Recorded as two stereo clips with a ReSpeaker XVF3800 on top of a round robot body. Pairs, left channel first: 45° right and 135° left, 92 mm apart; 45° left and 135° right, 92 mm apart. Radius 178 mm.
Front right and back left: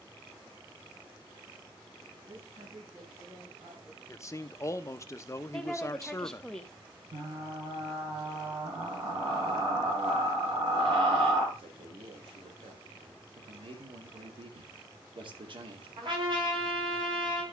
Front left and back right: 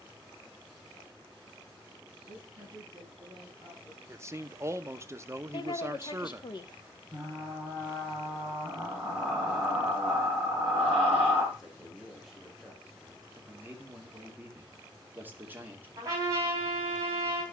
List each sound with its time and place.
2.3 s a woman speaking: 170° right, 6 m
4.1 s a man speaking: 90° right, 0.7 m
5.5 s a woman speaking: 35° left, 1.2 m
7.1 s frying: 155° left, 4.5 m
11.6 s a man speaking: 140° left, 2.5 m
13.4 s a man speaking: 155° left, 2.5 m
16.0 s a trumpet: 170° left, 3 m